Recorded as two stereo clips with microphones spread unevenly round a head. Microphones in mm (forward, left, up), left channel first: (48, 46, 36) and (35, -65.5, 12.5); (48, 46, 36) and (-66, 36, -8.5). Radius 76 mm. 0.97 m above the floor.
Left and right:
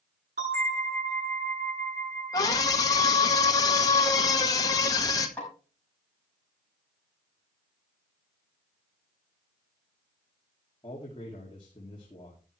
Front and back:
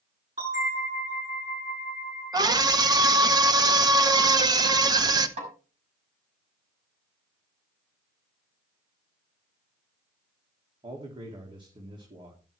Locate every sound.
0.4 s a bell: 125° right, 9.5 m
2.3 s a scream: 150° left, 1.6 m
5.4 s a snare drum: 160° left, 5.5 m
10.8 s a man speaking: 145° left, 2.5 m